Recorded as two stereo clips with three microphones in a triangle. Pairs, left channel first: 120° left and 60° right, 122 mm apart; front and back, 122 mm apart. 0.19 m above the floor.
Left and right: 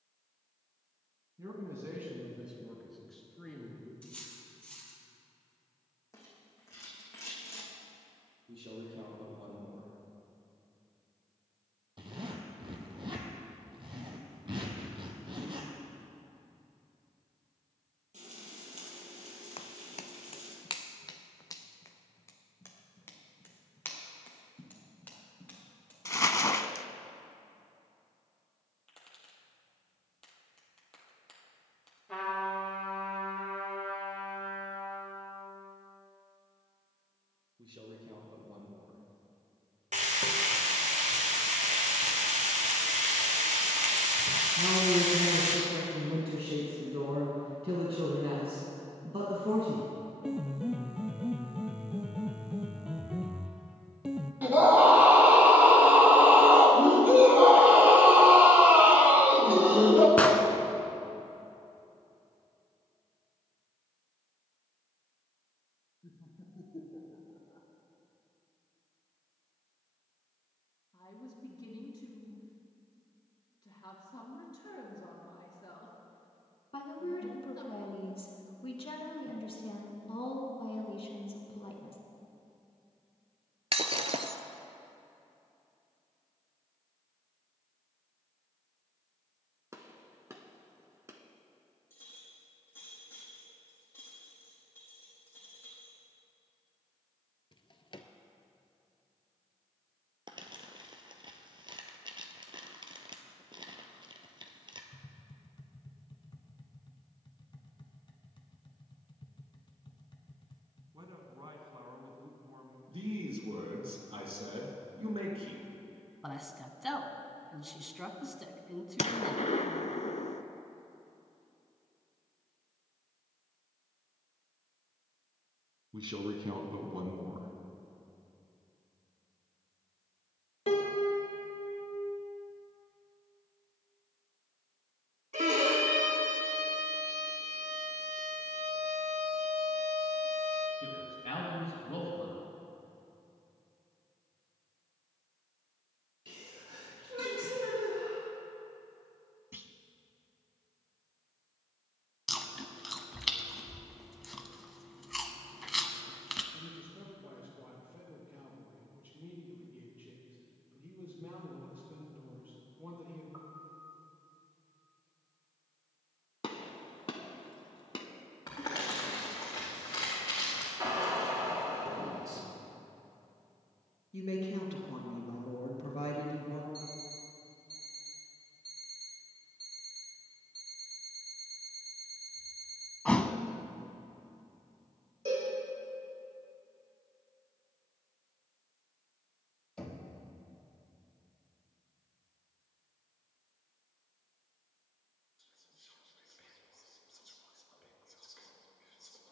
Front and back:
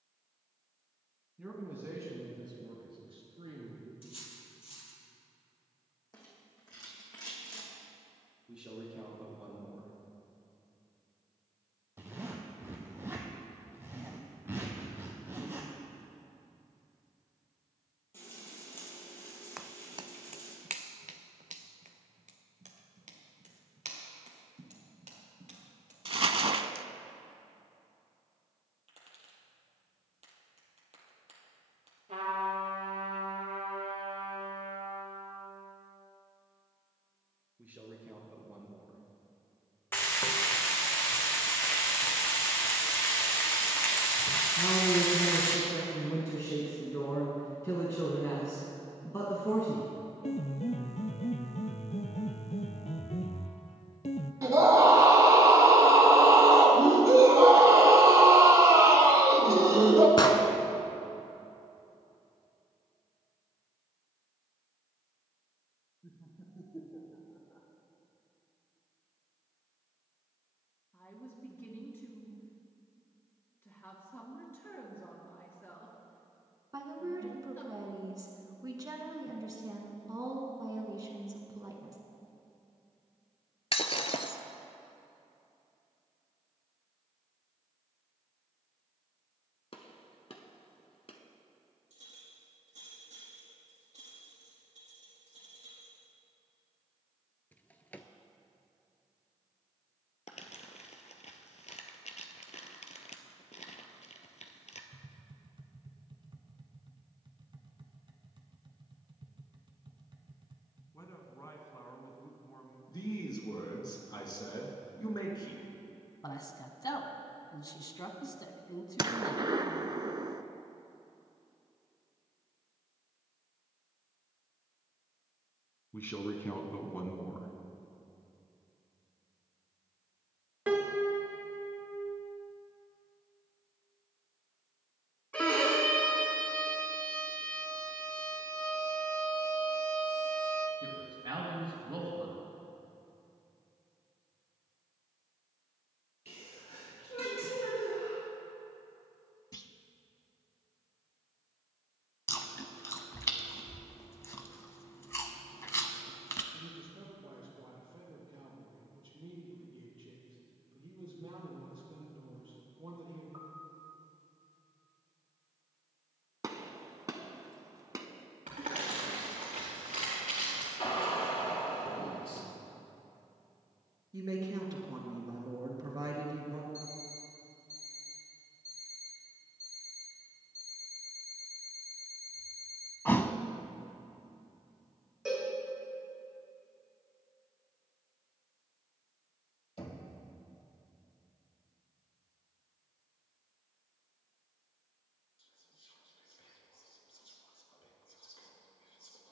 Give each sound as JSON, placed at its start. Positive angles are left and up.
{"t": 1.4, "sound": "a man speaking", "azimuth_deg": -100, "distance_m": 2.0}
{"t": 4.0, "sound": "cutlery clinking", "azimuth_deg": 40, "distance_m": 3.0}
{"t": 6.1, "sound": "a rattle", "azimuth_deg": 55, "distance_m": 4.5}
{"t": 8.5, "sound": "a man speaking", "azimuth_deg": -95, "distance_m": 5.0}
{"t": 12.0, "sound": "a zipper", "azimuth_deg": -110, "distance_m": 1.8}
{"t": 18.1, "sound": "frying", "azimuth_deg": -70, "distance_m": 3.5}
{"t": 19.6, "sound": "footsteps", "azimuth_deg": 95, "distance_m": 0.5}
{"t": 26.1, "sound": "crumpling", "azimuth_deg": 175, "distance_m": 0.5}
{"t": 28.9, "sound": "tapping", "azimuth_deg": -155, "distance_m": 3.0}
{"t": 32.1, "sound": "a trumpet", "azimuth_deg": -160, "distance_m": 4.5}
{"t": 37.6, "sound": "a man speaking", "azimuth_deg": -105, "distance_m": 2.5}
{"t": 39.9, "sound": "frying", "azimuth_deg": -70, "distance_m": 2.0}
{"t": 44.6, "sound": "a man speaking", "azimuth_deg": -55, "distance_m": 2.0}
{"t": 50.2, "sound": "a piano", "azimuth_deg": 20, "distance_m": 0.7}
{"t": 54.4, "sound": "a scream", "azimuth_deg": -130, "distance_m": 2.5}
{"t": 60.2, "sound": "an explosion", "azimuth_deg": 45, "distance_m": 1.0}
{"t": 66.0, "sound": "laughter", "azimuth_deg": 70, "distance_m": 3.0}
{"t": 70.9, "sound": "a woman speaking", "azimuth_deg": 70, "distance_m": 3.0}
{"t": 76.7, "sound": "a woman speaking", "azimuth_deg": 130, "distance_m": 2.0}
{"t": 83.7, "sound": "breaking glass", "azimuth_deg": -30, "distance_m": 0.7}
{"t": 89.7, "sound": "a gunshot", "azimuth_deg": 0, "distance_m": 1.2}
{"t": 91.9, "sound": "a clink", "azimuth_deg": -170, "distance_m": 5.5}
{"t": 97.5, "sound": "a drawer", "azimuth_deg": 75, "distance_m": 0.8}
{"t": 100.3, "sound": "crumpling", "azimuth_deg": -15, "distance_m": 1.1}
{"t": 104.9, "sound": "tapping", "azimuth_deg": 150, "distance_m": 1.1}
{"t": 110.9, "sound": "a man speaking", "azimuth_deg": -45, "distance_m": 1.9}
{"t": 112.9, "sound": "a man speaking", "azimuth_deg": -45, "distance_m": 2.5}
{"t": 116.2, "sound": "a man speaking", "azimuth_deg": 25, "distance_m": 1.2}
{"t": 119.0, "sound": "a gunshot", "azimuth_deg": 130, "distance_m": 0.6}
{"t": 125.9, "sound": "a man speaking", "azimuth_deg": -60, "distance_m": 1.4}
{"t": 130.7, "sound": "a piano", "azimuth_deg": 105, "distance_m": 1.5}
{"t": 135.3, "sound": "a violin", "azimuth_deg": -75, "distance_m": 2.0}
{"t": 140.8, "sound": "a man speaking", "azimuth_deg": 135, "distance_m": 3.0}
{"t": 146.2, "sound": "a sneeze", "azimuth_deg": -20, "distance_m": 4.0}
{"t": 149.5, "sound": "a clunk", "azimuth_deg": -10, "distance_m": 0.6}
{"t": 152.3, "sound": "chewing", "azimuth_deg": 30, "distance_m": 1.0}
{"t": 156.5, "sound": "a man speaking", "azimuth_deg": -135, "distance_m": 4.0}
{"t": 163.3, "sound": "a piano", "azimuth_deg": -125, "distance_m": 1.6}
{"t": 166.4, "sound": "a gunshot", "azimuth_deg": 130, "distance_m": 1.1}
{"t": 168.5, "sound": "crumpling", "azimuth_deg": 180, "distance_m": 4.5}
{"t": 170.8, "sound": "a drill", "azimuth_deg": -10, "distance_m": 2.5}
{"t": 174.1, "sound": "a woman speaking", "azimuth_deg": 130, "distance_m": 2.5}
{"t": 176.7, "sound": "an alarm clock", "azimuth_deg": 170, "distance_m": 4.0}
{"t": 183.1, "sound": "a thud", "azimuth_deg": 50, "distance_m": 0.6}
{"t": 185.2, "sound": "a cowbell", "azimuth_deg": -95, "distance_m": 5.0}
{"t": 189.8, "sound": "knocking", "azimuth_deg": 35, "distance_m": 3.5}
{"t": 195.4, "sound": "whispering", "azimuth_deg": 30, "distance_m": 2.5}